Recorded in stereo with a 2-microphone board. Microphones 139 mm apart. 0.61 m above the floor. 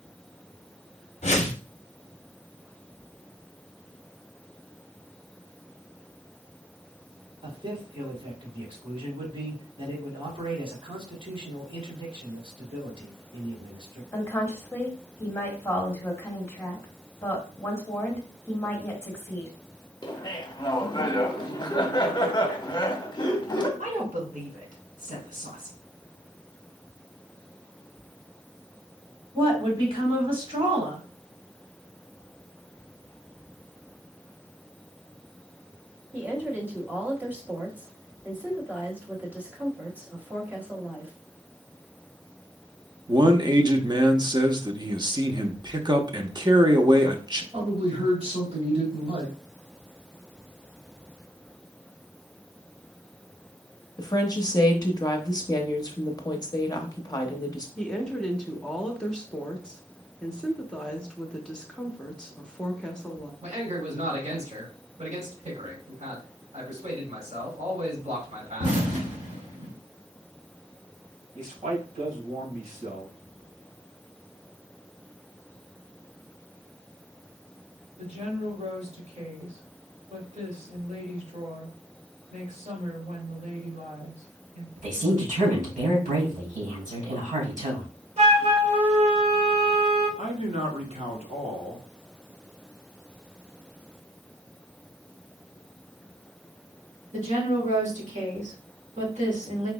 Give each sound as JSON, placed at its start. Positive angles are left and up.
{"t": 1.2, "sound": "a whoosh", "side_deg": 55, "distance_m": 0.6}
{"t": 7.4, "sound": "a man speaking", "side_deg": -40, "distance_m": 1.8}
{"t": 14.1, "sound": "a woman speaking", "side_deg": 15, "distance_m": 1.3}
{"t": 20.0, "sound": "laughter", "side_deg": 30, "distance_m": 0.8}
{"t": 23.8, "sound": "a woman speaking", "side_deg": -75, "distance_m": 2.5}
{"t": 29.3, "sound": "a woman speaking", "side_deg": -40, "distance_m": 2.0}
{"t": 36.1, "sound": "a woman speaking", "side_deg": -10, "distance_m": 1.4}
{"t": 43.1, "sound": "a man speaking", "side_deg": -35, "distance_m": 0.6}
{"t": 47.5, "sound": "a man speaking", "side_deg": -50, "distance_m": 2.0}
{"t": 54.0, "sound": "a woman speaking", "side_deg": 30, "distance_m": 0.8}
{"t": 57.8, "sound": "a woman speaking", "side_deg": 5, "distance_m": 0.9}
{"t": 63.4, "sound": "a man speaking", "side_deg": -55, "distance_m": 2.5}
{"t": 68.6, "sound": "an explosion", "side_deg": -65, "distance_m": 1.7}
{"t": 71.3, "sound": "a man speaking", "side_deg": -65, "distance_m": 3.0}
{"t": 78.0, "sound": "a woman speaking", "side_deg": -55, "distance_m": 1.9}
{"t": 84.8, "sound": "a woman speaking", "side_deg": -70, "distance_m": 2.5}
{"t": 88.2, "sound": "a flute", "side_deg": -55, "distance_m": 3.0}
{"t": 90.2, "sound": "a man speaking", "side_deg": -50, "distance_m": 1.4}
{"t": 97.1, "sound": "a woman speaking", "side_deg": -65, "distance_m": 2.5}